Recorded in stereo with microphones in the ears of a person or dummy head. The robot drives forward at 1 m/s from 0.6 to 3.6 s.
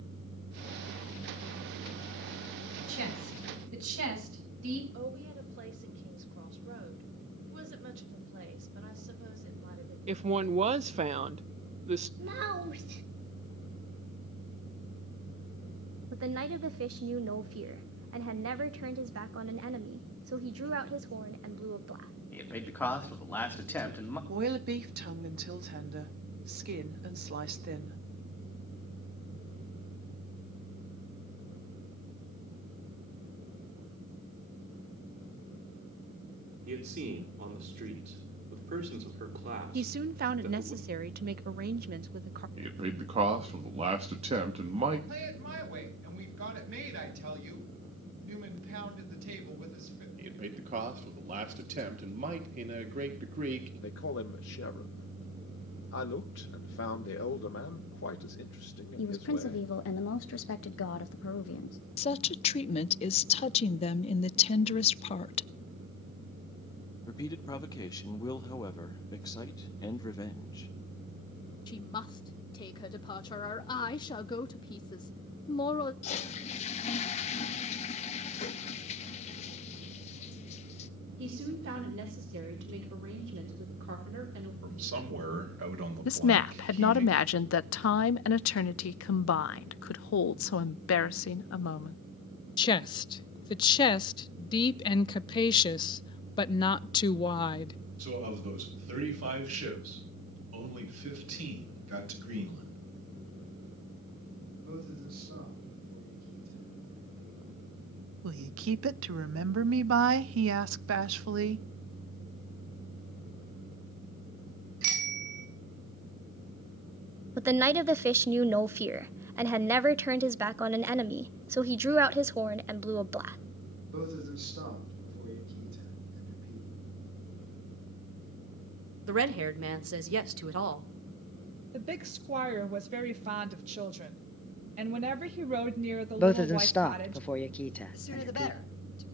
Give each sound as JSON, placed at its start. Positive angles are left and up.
{"t": 2.9, "sound": "a woman speaking", "side_deg": -80, "distance_m": 8.5}
{"t": 4.9, "sound": "a woman speaking", "side_deg": -75, "distance_m": 5.5}
{"t": 10.1, "sound": "a woman speaking", "side_deg": -35, "distance_m": 0.6}
{"t": 12.2, "sound": "a child speaking", "side_deg": -65, "distance_m": 3.0}
{"t": 16.1, "sound": "a woman speaking", "side_deg": -75, "distance_m": 0.8}
{"t": 22.3, "sound": "a man speaking", "side_deg": 10, "distance_m": 3.0}
{"t": 24.3, "sound": "a woman speaking", "side_deg": -55, "distance_m": 1.5}
{"t": 36.7, "sound": "a man speaking", "side_deg": -55, "distance_m": 4.0}
{"t": 39.7, "sound": "a woman speaking", "side_deg": -50, "distance_m": 0.8}
{"t": 42.6, "sound": "a man speaking", "side_deg": -35, "distance_m": 1.6}
{"t": 45.1, "sound": "a woman speaking", "side_deg": -85, "distance_m": 7.0}
{"t": 50.2, "sound": "a man speaking", "side_deg": -45, "distance_m": 2.0}
{"t": 53.8, "sound": "a man speaking", "side_deg": 65, "distance_m": 1.4}
{"t": 59.0, "sound": "a woman speaking", "side_deg": 80, "distance_m": 0.9}
{"t": 62.0, "sound": "a woman speaking", "side_deg": 40, "distance_m": 0.8}
{"t": 67.1, "sound": "a man speaking", "side_deg": 15, "distance_m": 1.0}
{"t": 71.7, "sound": "a woman speaking", "side_deg": 20, "distance_m": 0.5}
{"t": 76.0, "sound": "a toilet flushing", "side_deg": 40, "distance_m": 1.1}
{"t": 81.2, "sound": "a woman speaking", "side_deg": -75, "distance_m": 3.5}
{"t": 84.6, "sound": "a man speaking", "side_deg": -85, "distance_m": 6.5}
{"t": 86.0, "sound": "a woman speaking", "side_deg": 70, "distance_m": 0.6}
{"t": 92.6, "sound": "a woman speaking", "side_deg": 30, "distance_m": 0.7}
{"t": 98.0, "sound": "a man speaking", "side_deg": -85, "distance_m": 8.0}
{"t": 104.6, "sound": "a man speaking", "side_deg": -80, "distance_m": 9.0}
{"t": 108.2, "sound": "a woman speaking", "side_deg": -85, "distance_m": 0.8}
{"t": 114.8, "sound": "a bicycle bell", "side_deg": -80, "distance_m": 8.0}
{"t": 117.4, "sound": "a woman speaking", "side_deg": -15, "distance_m": 0.6}
{"t": 123.9, "sound": "a man speaking", "side_deg": -65, "distance_m": 7.5}
{"t": 129.1, "sound": "a woman speaking", "side_deg": -85, "distance_m": 1.4}
{"t": 131.7, "sound": "a woman speaking", "side_deg": -40, "distance_m": 1.0}
{"t": 136.2, "sound": "a man speaking", "side_deg": 10, "distance_m": 0.5}
{"t": 137.9, "sound": "a woman speaking", "side_deg": 80, "distance_m": 1.9}